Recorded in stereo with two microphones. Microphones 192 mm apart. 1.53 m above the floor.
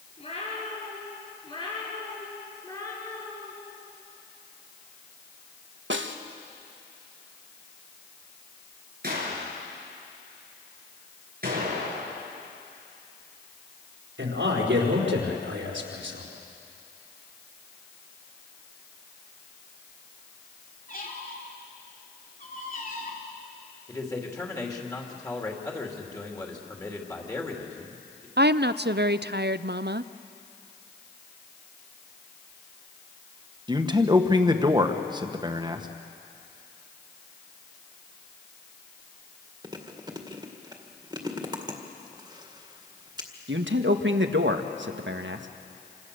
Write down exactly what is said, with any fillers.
Can I get home tonight? I ask myself. It is a determination not to tolerate others in doing what is permitted by their religion. I am not so very tired, Mama. Do you intend opening the door? Said the Baroness. Do you intend opening the door? Said the Baroness.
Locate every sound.
0.2 s a cat meowing: 30° left (ahead or behind), 6 m; by 3.5 s 10° left (ahead or behind), 5 m
5.9 s a snare drum: 75° right (ahead or behind), 1.3 m
9.0 s a gunshot: 50° right (ahead or behind), 6 m
14.2 s a man speaking: 80° right, 4.5 m
20.9 s a squeak: 45° left (ahead or behind), 3 m
23.9 s a man speaking: 20° left (ahead or behind), 3 m
28.4 s a woman speaking: 60° right (ahead or behind), 0.6 m
33.7 s a man speaking: 20° right (ahead or behind), 1.6 m
39.6 s chewing: 20° right (ahead or behind), 2 m
43.5 s a man speaking: 75° right (ahead or behind), 1.5 m